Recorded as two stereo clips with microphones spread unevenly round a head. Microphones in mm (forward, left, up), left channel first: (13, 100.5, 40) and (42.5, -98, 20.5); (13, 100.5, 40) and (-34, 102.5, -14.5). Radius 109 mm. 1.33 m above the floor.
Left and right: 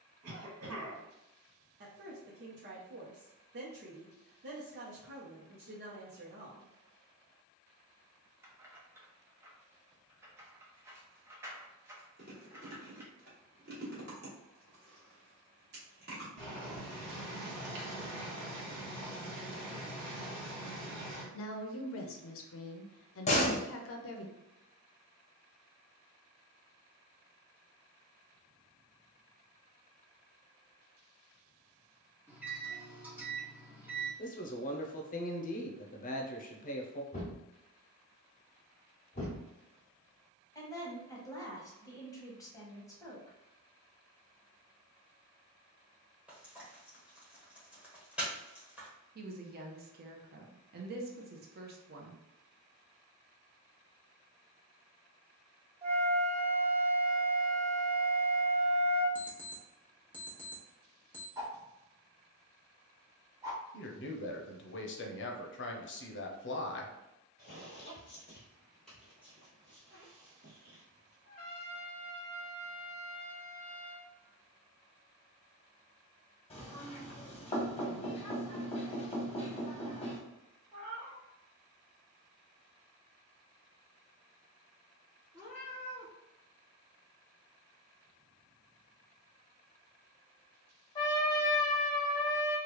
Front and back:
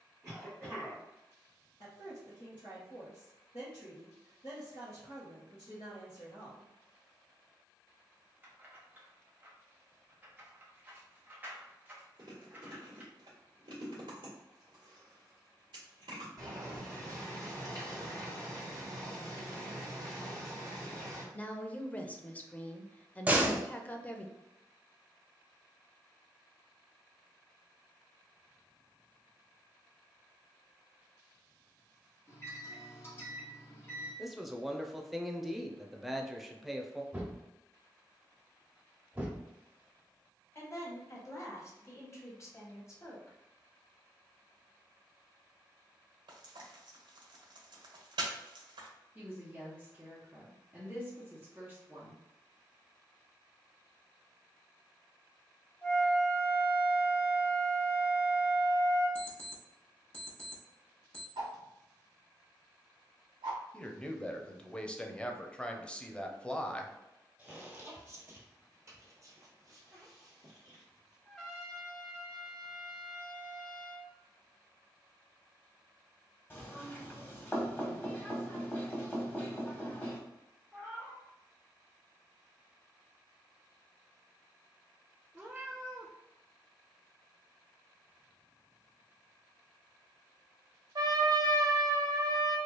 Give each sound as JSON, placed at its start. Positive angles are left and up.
{"t": 0.2, "sound": "a cough", "azimuth_deg": -100, "distance_m": 1.9}
{"t": 1.8, "sound": "a woman speaking", "azimuth_deg": -45, "distance_m": 0.8}
{"t": 8.4, "sound": "keys jangling", "azimuth_deg": -5, "distance_m": 0.6}
{"t": 12.2, "sound": "chewing", "azimuth_deg": -120, "distance_m": 1.3}
{"t": 16.4, "sound": "boiling", "azimuth_deg": -100, "distance_m": 1.9}
{"t": 21.3, "sound": "a woman speaking", "azimuth_deg": 90, "distance_m": 0.7}
{"t": 23.3, "sound": "a door slam", "azimuth_deg": 60, "distance_m": 0.6}
{"t": 32.3, "sound": "a microwave", "azimuth_deg": 0, "distance_m": 1.0}
{"t": 34.2, "sound": "a man speaking", "azimuth_deg": 145, "distance_m": 0.6}
{"t": 37.1, "sound": "a thud", "azimuth_deg": 60, "distance_m": 1.2}
{"t": 40.5, "sound": "a woman speaking", "azimuth_deg": 25, "distance_m": 1.3}
{"t": 46.3, "sound": "frying", "azimuth_deg": -170, "distance_m": 1.1}
{"t": 49.1, "sound": "a woman speaking", "azimuth_deg": -125, "distance_m": 0.7}
{"t": 55.8, "sound": "a flute", "azimuth_deg": -20, "distance_m": 1.1}
{"t": 59.1, "sound": "an alarm clock", "azimuth_deg": 0, "distance_m": 1.1}
{"t": 61.4, "sound": "a whoosh", "azimuth_deg": -160, "distance_m": 0.5}
{"t": 63.7, "sound": "a man speaking", "azimuth_deg": 115, "distance_m": 0.7}
{"t": 67.4, "sound": "footsteps", "azimuth_deg": 70, "distance_m": 1.8}
{"t": 71.2, "sound": "a trumpet", "azimuth_deg": 55, "distance_m": 1.0}
{"t": 76.5, "sound": "knocking", "azimuth_deg": 35, "distance_m": 1.3}
{"t": 80.7, "sound": "a cat meowing", "azimuth_deg": -25, "distance_m": 1.3}
{"t": 85.3, "sound": "a cat meowing", "azimuth_deg": -10, "distance_m": 1.5}
{"t": 91.0, "sound": "a trumpet", "azimuth_deg": 170, "distance_m": 0.7}